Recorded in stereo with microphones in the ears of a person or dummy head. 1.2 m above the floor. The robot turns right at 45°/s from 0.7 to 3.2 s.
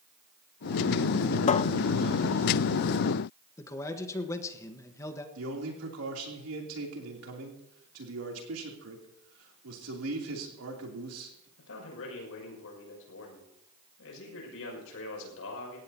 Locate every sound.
1.5 s a cupboard door: 40° left (ahead or behind), 0.5 m; by 1.6 s 30° left (ahead or behind), 0.5 m
3.6 s a man speaking: 15° left (ahead or behind), 1.2 m
5.3 s a man speaking: 80° right, 3 m
11.6 s a man speaking: 80° left, 6 m